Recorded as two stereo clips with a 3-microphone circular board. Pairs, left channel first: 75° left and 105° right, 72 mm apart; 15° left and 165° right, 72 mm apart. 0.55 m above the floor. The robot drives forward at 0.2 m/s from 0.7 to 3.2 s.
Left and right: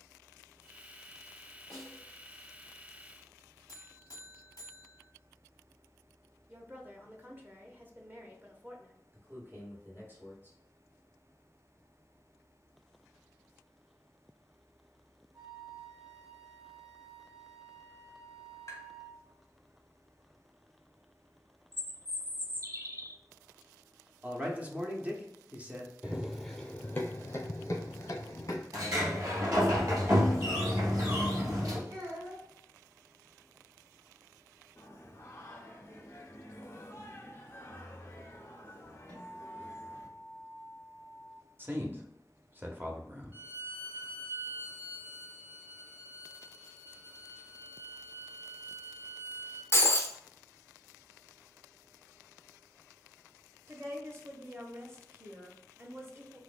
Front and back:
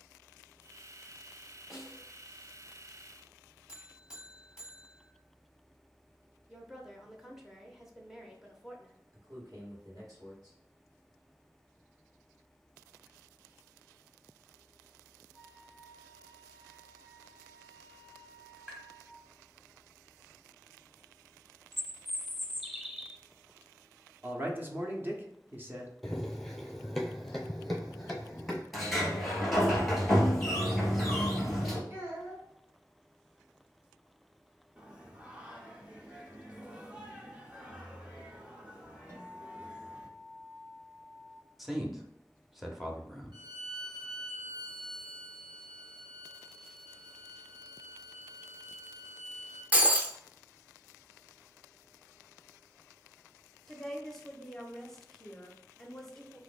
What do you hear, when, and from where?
1.7 s a snare drum: 80° right, 1.4 m; by 2.0 s 85° right, 1.4 m
3.7 s a buzzer: 115° left, 1.2 m
6.5 s a woman speaking: 85° right, 0.7 m
9.1 s a man speaking: 155° right, 1.6 m
15.3 s a flute: 105° right, 1.8 m
18.7 s tapping: 115° left, 1.8 m
21.7 s a bird: 80° right, 0.5 m
24.2 s a man speaking: 150° right, 0.7 m
26.0 s running footsteps: 70° right, 0.5 m; by 28.6 s 105° left, 1.3 m
28.7 s a sliding door: 75° right, 1.6 m
31.9 s a child speaking: 115° right, 1.6 m
34.8 s singing: 125° left, 0.7 m
39.1 s a guitar: 125° right, 1.9 m
41.6 s a man speaking: 80° right, 0.7 m
43.3 s a violin: 165° right, 0.8 m
49.7 s breaking glass: 125° left, 0.5 m
53.7 s a woman speaking: 65° right, 0.8 m